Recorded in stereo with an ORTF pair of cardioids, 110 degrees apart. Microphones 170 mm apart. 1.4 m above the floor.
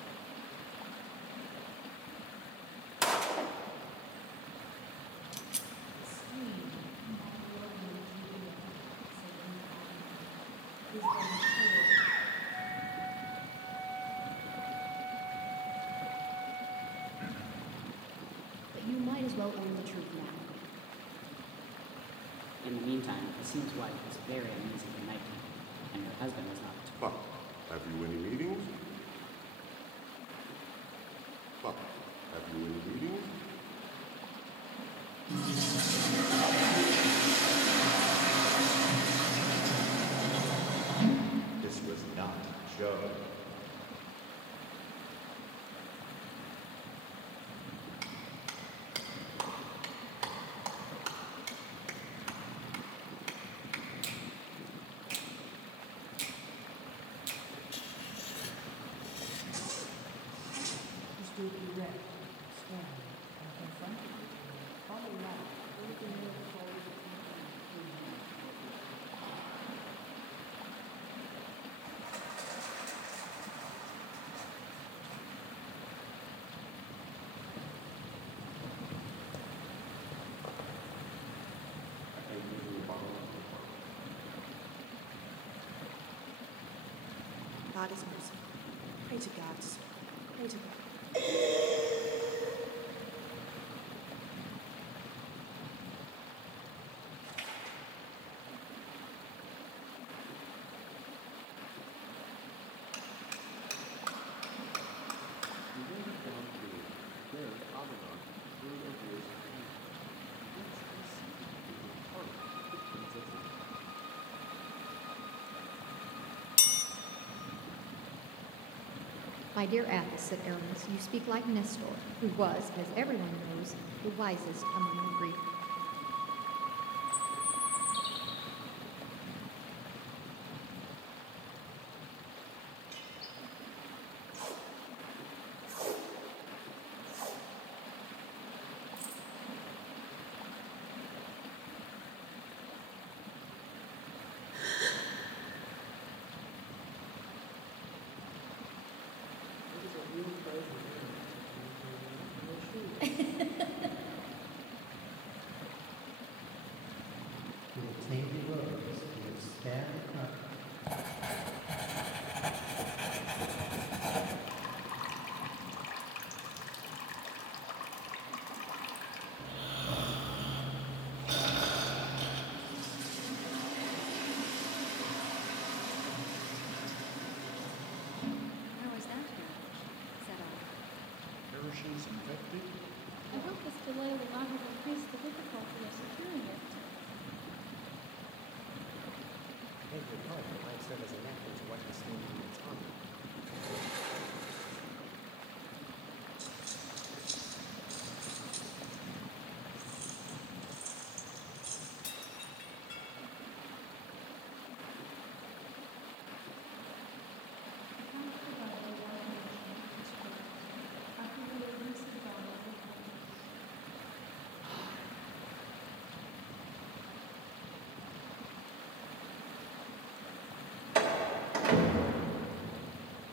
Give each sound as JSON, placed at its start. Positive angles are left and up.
{"t": 3.0, "sound": "a gunshot", "azimuth_deg": -5, "distance_m": 0.6}
{"t": 6.0, "sound": "a woman speaking", "azimuth_deg": -40, "distance_m": 1.6}
{"t": 11.0, "sound": "a baby crying", "azimuth_deg": -35, "distance_m": 1.7}
{"t": 12.5, "sound": "a flute", "azimuth_deg": -25, "distance_m": 0.8}
{"t": 17.2, "sound": "throat clearing", "azimuth_deg": -10, "distance_m": 0.9}
{"t": 18.7, "sound": "a woman speaking", "azimuth_deg": -45, "distance_m": 0.7}
{"t": 22.6, "sound": "a man speaking", "azimuth_deg": -30, "distance_m": 0.7}
{"t": 27.0, "sound": "a man speaking", "azimuth_deg": -10, "distance_m": 0.8}
{"t": 31.6, "sound": "a man speaking", "azimuth_deg": -30, "distance_m": 0.9}
{"t": 35.3, "sound": "a toilet flushing", "azimuth_deg": -35, "distance_m": 1.5}
{"t": 41.6, "sound": "a man speaking", "azimuth_deg": -35, "distance_m": 1.2}
{"t": 48.0, "sound": "a clap", "azimuth_deg": -50, "distance_m": 1.7}
{"t": 54.0, "sound": "a finger snap", "azimuth_deg": -55, "distance_m": 0.9}
{"t": 57.7, "sound": "writing", "azimuth_deg": 35, "distance_m": 0.7}
{"t": 59.5, "sound": "a zipper", "azimuth_deg": -20, "distance_m": 0.9}
{"t": 61.2, "sound": "a woman speaking", "azimuth_deg": -30, "distance_m": 1.5}
{"t": 65.8, "sound": "a man speaking", "azimuth_deg": -50, "distance_m": 0.7}
{"t": 69.1, "sound": "whispering", "azimuth_deg": -35, "distance_m": 1.6}
{"t": 71.8, "sound": "crushing", "azimuth_deg": -45, "distance_m": 2.0}
{"t": 77.4, "sound": "boiling", "azimuth_deg": 40, "distance_m": 0.8}
{"t": 82.2, "sound": "a man speaking", "azimuth_deg": -55, "distance_m": 1.4}
{"t": 87.7, "sound": "a woman speaking", "azimuth_deg": -65, "distance_m": 0.6}
{"t": 91.1, "sound": "breathing", "azimuth_deg": -50, "distance_m": 1.5}
{"t": 97.2, "sound": "a splash", "azimuth_deg": -50, "distance_m": 1.8}
{"t": 102.9, "sound": "a clap", "azimuth_deg": -55, "distance_m": 1.9}
{"t": 105.7, "sound": "a man speaking", "azimuth_deg": -15, "distance_m": 0.6}
{"t": 112.4, "sound": "a violin", "azimuth_deg": -10, "distance_m": 0.6}
{"t": 116.6, "sound": "a chime", "azimuth_deg": 60, "distance_m": 0.5}
{"t": 119.5, "sound": "a woman speaking", "azimuth_deg": -60, "distance_m": 0.5}
{"t": 124.6, "sound": "a violin", "azimuth_deg": -60, "distance_m": 1.2}
{"t": 127.1, "sound": "a bird", "azimuth_deg": 70, "distance_m": 0.7}
{"t": 132.9, "sound": "a clink", "azimuth_deg": -45, "distance_m": 2.5}
{"t": 134.3, "sound": "tape being pulled", "azimuth_deg": -60, "distance_m": 2.0}
{"t": 139.0, "sound": "keys jangling", "azimuth_deg": -60, "distance_m": 1.9}
{"t": 144.5, "sound": "a gasp", "azimuth_deg": -65, "distance_m": 2.0}
{"t": 149.7, "sound": "a woman speaking", "azimuth_deg": -35, "distance_m": 1.2}
{"t": 153.0, "sound": "a giggle", "azimuth_deg": -50, "distance_m": 0.7}
{"t": 157.8, "sound": "a man speaking", "azimuth_deg": -25, "distance_m": 1.4}
{"t": 160.9, "sound": "writing", "azimuth_deg": 0, "distance_m": 1.0}
{"t": 164.4, "sound": "dripping", "azimuth_deg": 60, "distance_m": 1.0}
{"t": 169.4, "sound": "snoring", "azimuth_deg": -45, "distance_m": 1.9}
{"t": 172.5, "sound": "a toilet flushing", "azimuth_deg": -45, "distance_m": 2.5}
{"t": 178.8, "sound": "a woman speaking", "azimuth_deg": 60, "distance_m": 0.6}
{"t": 181.5, "sound": "a man speaking", "azimuth_deg": -55, "distance_m": 0.7}
{"t": 183.3, "sound": "a woman speaking", "azimuth_deg": -30, "distance_m": 0.8}
{"t": 189.9, "sound": "a man speaking", "azimuth_deg": -20, "distance_m": 1.1}
{"t": 193.4, "sound": "a sliding door", "azimuth_deg": -35, "distance_m": 1.1}
{"t": 196.4, "sound": "a dropped coin", "azimuth_deg": -45, "distance_m": 2.5}
{"t": 202.0, "sound": "dishes clattering", "azimuth_deg": 70, "distance_m": 1.2}
{"t": 208.0, "sound": "a woman speaking", "azimuth_deg": -40, "distance_m": 1.9}
{"t": 214.6, "sound": "whispering", "azimuth_deg": -35, "distance_m": 1.2}
{"t": 220.9, "sound": "a door slam", "azimuth_deg": -65, "distance_m": 1.6}